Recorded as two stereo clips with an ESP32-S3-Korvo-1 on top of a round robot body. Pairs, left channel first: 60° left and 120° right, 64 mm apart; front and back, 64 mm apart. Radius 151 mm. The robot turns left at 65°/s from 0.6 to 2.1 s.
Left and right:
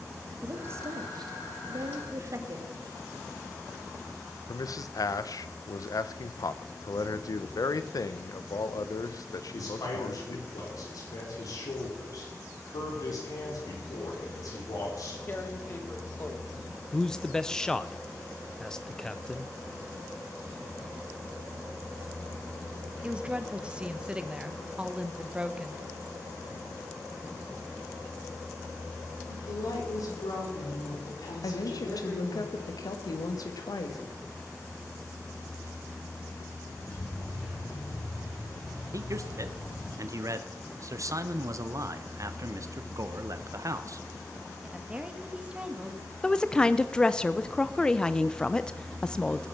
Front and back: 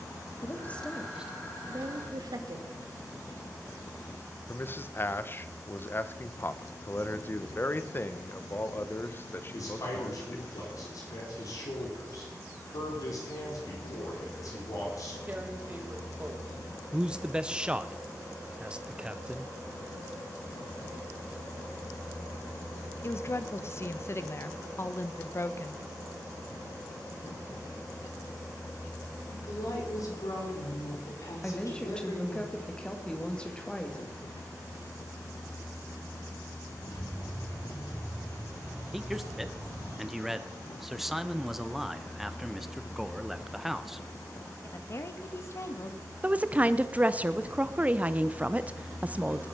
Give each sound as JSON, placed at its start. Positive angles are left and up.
{"t": 0.4, "sound": "a woman speaking", "azimuth_deg": -65, "distance_m": 1.8}
{"t": 4.5, "sound": "a man speaking", "azimuth_deg": 50, "distance_m": 0.8}
{"t": 9.5, "sound": "a man speaking", "azimuth_deg": 30, "distance_m": 4.0}
{"t": 15.3, "sound": "tearing paper", "azimuth_deg": 115, "distance_m": 1.7}
{"t": 16.9, "sound": "a man speaking", "azimuth_deg": 125, "distance_m": 0.7}
{"t": 23.0, "sound": "a woman speaking", "azimuth_deg": -45, "distance_m": 0.9}
{"t": 29.3, "sound": "a woman speaking", "azimuth_deg": 35, "distance_m": 4.0}
{"t": 31.4, "sound": "a woman speaking", "azimuth_deg": 75, "distance_m": 2.0}
{"t": 36.7, "sound": "keys jangling", "azimuth_deg": 20, "distance_m": 9.0}
{"t": 38.9, "sound": "a man speaking", "azimuth_deg": -95, "distance_m": 1.0}
{"t": 44.6, "sound": "a woman speaking", "azimuth_deg": -45, "distance_m": 1.4}
{"t": 46.2, "sound": "a woman speaking", "azimuth_deg": 130, "distance_m": 0.7}